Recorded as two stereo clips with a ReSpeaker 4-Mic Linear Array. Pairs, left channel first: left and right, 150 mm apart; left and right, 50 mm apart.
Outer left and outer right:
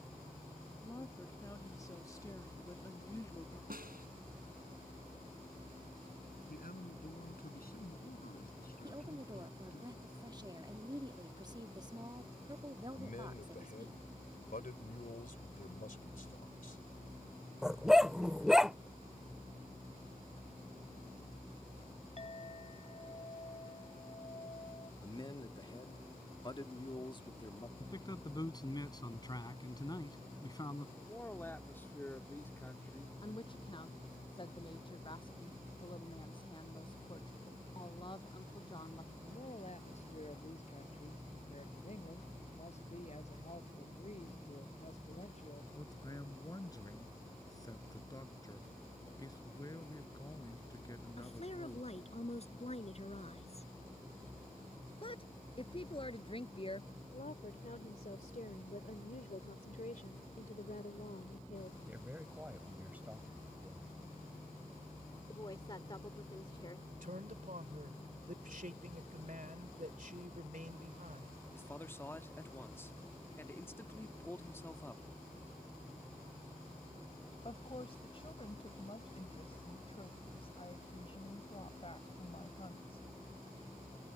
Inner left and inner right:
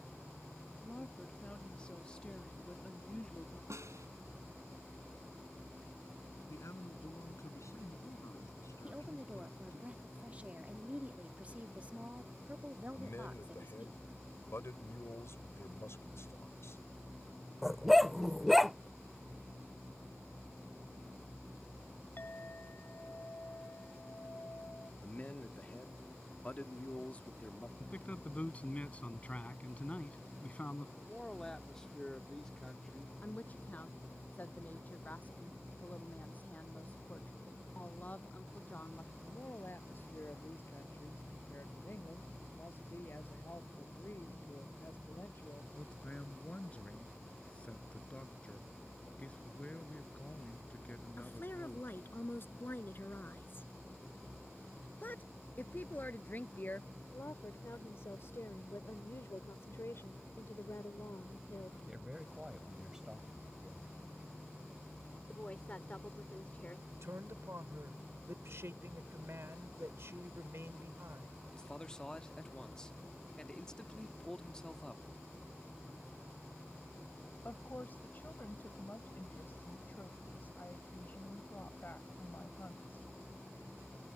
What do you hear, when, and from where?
0.8 s a woman speaking: 20° left (ahead or behind)
3.7 s a snare drum: 85° right
6.5 s a man speaking: 80° left
8.8 s a woman speaking: 30° right (ahead or behind)
12.9 s a man speaking: 65° left (ahead or behind)
17.6 s a dog barking: 5° right (ahead or behind)
22.2 s a clink: 50° left (ahead or behind)
25.0 s a man speaking: 30° left (ahead or behind)
27.8 s a man speaking: 25° left (ahead or behind)
31.0 s a man speaking: 15° left (ahead or behind)
33.2 s a woman speaking: 30° left (ahead or behind)
39.2 s a man speaking: 50° left (ahead or behind)
45.7 s a man speaking: 25° left (ahead or behind)
51.2 s a woman speaking: 45° left (ahead or behind)
55.0 s a woman speaking: 35° left (ahead or behind)
57.1 s a woman speaking: 65° left (ahead or behind)
61.9 s a man speaking: 10° right (ahead or behind)
65.3 s a woman speaking: 30° left (ahead or behind)
66.9 s a man speaking: 60° right (ahead or behind)
71.5 s a man speaking: 15° left (ahead or behind)
77.5 s a woman speaking: 40° left (ahead or behind)